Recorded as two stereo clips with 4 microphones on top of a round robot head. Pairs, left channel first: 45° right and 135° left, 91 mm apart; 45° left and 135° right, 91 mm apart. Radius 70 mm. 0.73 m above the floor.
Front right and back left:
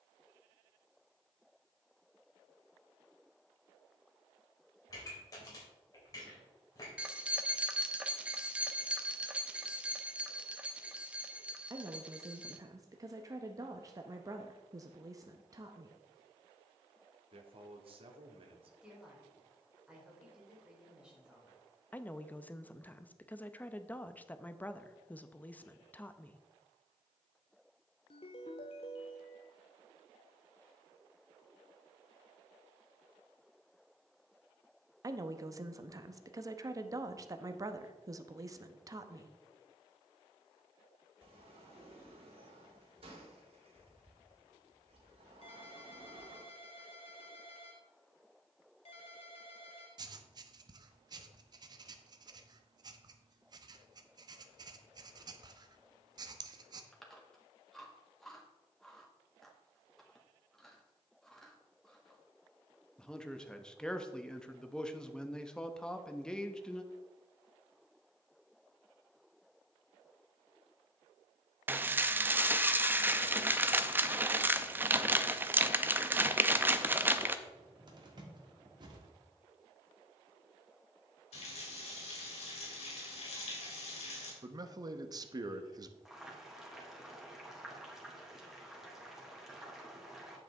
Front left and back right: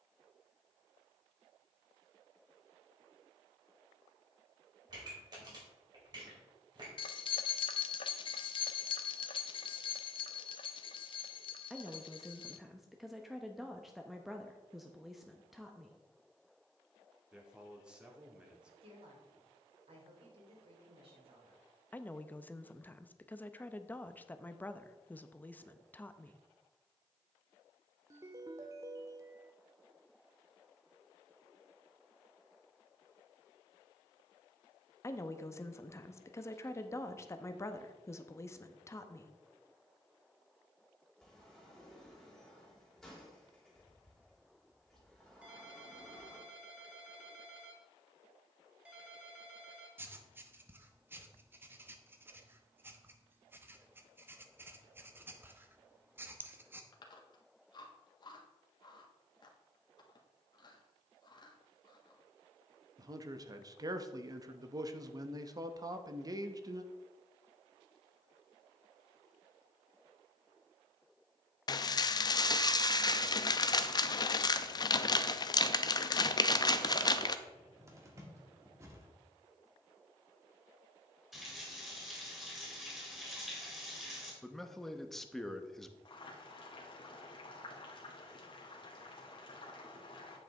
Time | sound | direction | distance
4.9 | a pop | 95° right | 3.5 m
7.0 | keys jangling | 60° left | 0.7 m
11.7 | a woman speaking | 140° left | 0.8 m
17.3 | a man speaking | 145° left | 1.7 m
18.8 | a woman speaking | 145° right | 3.5 m
21.9 | a woman speaking | 5° left | 0.6 m
28.1 | a ringtone | 80° right | 0.7 m
35.0 | a woman speaking | 95° left | 0.8 m
41.2 | a sliding door | 135° left | 2.5 m
45.4 | a ringtone | 55° right | 2.5 m
50.0 | writing | 165° left | 0.9 m
56.9 | chewing | 40° left | 1.6 m
63.0 | a man speaking | 125° right | 0.8 m
71.7 | dishes clattering | 70° left | 0.5 m
77.5 | a cupboard door | 170° left | 1.9 m
81.3 | a running tap | 50° right | 3.5 m
84.4 | a man speaking | 130° left | 0.9 m
86.0 | boiling | 50° left | 1.9 m